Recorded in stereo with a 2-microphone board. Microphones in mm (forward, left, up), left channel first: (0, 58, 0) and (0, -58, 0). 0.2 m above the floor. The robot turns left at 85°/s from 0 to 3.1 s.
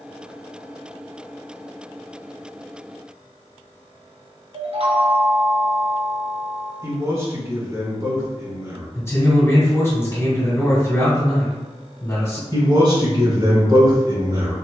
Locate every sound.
4.5 s a chime: 65° right (ahead or behind), 0.7 m
6.8 s a man speaking: 25° right (ahead or behind), 1.8 m
8.9 s a man speaking: 25° left (ahead or behind), 1.6 m
12.5 s a man speaking: 40° right (ahead or behind), 1.7 m